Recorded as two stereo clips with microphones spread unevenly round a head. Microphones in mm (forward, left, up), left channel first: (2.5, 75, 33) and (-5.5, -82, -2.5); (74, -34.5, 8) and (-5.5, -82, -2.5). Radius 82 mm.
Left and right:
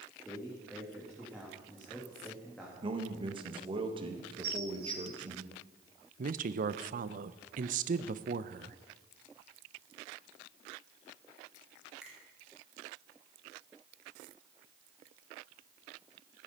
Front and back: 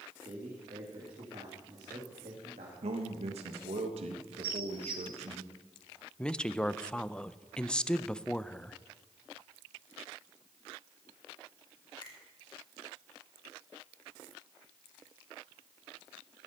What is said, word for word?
Katie characteristic town in the south Pacific Islands. Knowing Vincent's loyalty to the Holy Church. Mister York followed and stood before her.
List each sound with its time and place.
0.2 s a man speaking: 175° left, 2.5 m
2.8 s a man speaking: 150° right, 1.6 m
4.4 s dishes clattering: 125° right, 2.5 m
6.2 s a woman speaking: 45° right, 0.6 m
12.0 s a finger snap: 5° right, 2.5 m